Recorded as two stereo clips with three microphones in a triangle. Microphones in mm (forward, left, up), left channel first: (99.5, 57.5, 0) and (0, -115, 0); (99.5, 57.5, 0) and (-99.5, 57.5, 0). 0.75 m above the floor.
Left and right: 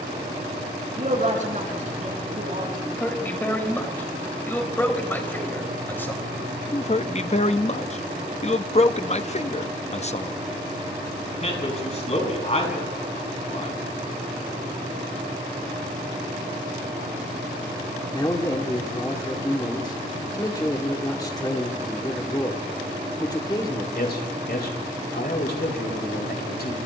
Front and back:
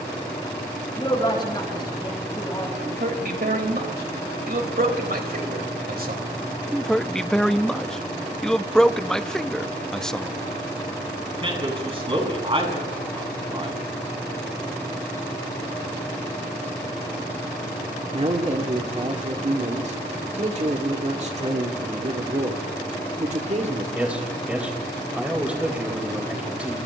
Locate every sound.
1.0 s a woman speaking: 70° right, 7 m
2.8 s a man speaking: 140° left, 4 m
6.7 s a man speaking: 85° left, 0.8 m
11.4 s a man speaking: 115° left, 6 m
18.1 s a man speaking: 130° left, 2.5 m
23.9 s a man speaking: 95° left, 4.5 m